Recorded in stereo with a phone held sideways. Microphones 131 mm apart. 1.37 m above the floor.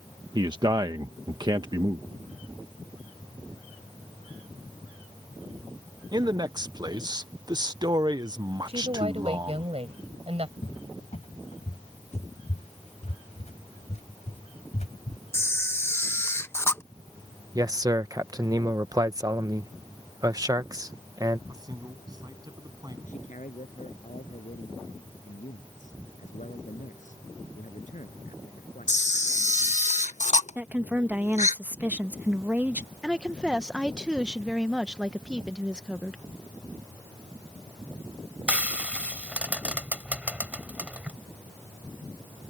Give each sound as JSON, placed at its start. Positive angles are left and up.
{"t": 0.3, "sound": "a man speaking", "side_deg": -35}
{"t": 6.1, "sound": "a man speaking", "side_deg": -30}
{"t": 8.7, "sound": "a woman speaking", "side_deg": -50}
{"t": 10.6, "sound": "a cupboard door", "side_deg": 60}
{"t": 15.3, "sound": "a camera shutter", "side_deg": 20}
{"t": 17.6, "sound": "a man speaking", "side_deg": -30}
{"t": 21.5, "sound": "a man speaking", "side_deg": -30}
{"t": 23.1, "sound": "a man speaking", "side_deg": 75}
{"t": 28.9, "sound": "a camera shutter", "side_deg": 65}
{"t": 30.6, "sound": "a woman speaking", "side_deg": -10}
{"t": 33.0, "sound": "a woman speaking", "side_deg": -5}
{"t": 38.5, "sound": "frying", "side_deg": -10}